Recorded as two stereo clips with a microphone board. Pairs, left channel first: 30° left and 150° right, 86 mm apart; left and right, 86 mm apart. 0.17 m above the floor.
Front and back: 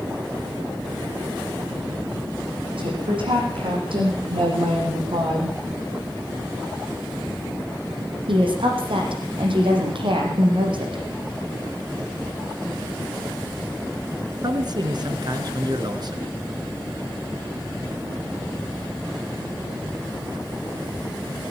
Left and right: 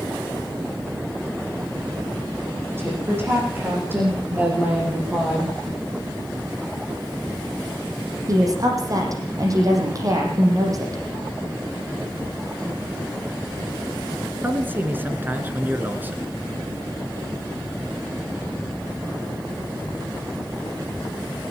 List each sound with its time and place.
2.8 s a woman speaking: 155° right, 9.5 m; by 5.6 s 160° right, 9.5 m
8.3 s a woman speaking: 140° right, 7 m
14.4 s a man speaking: 150° right, 2.5 m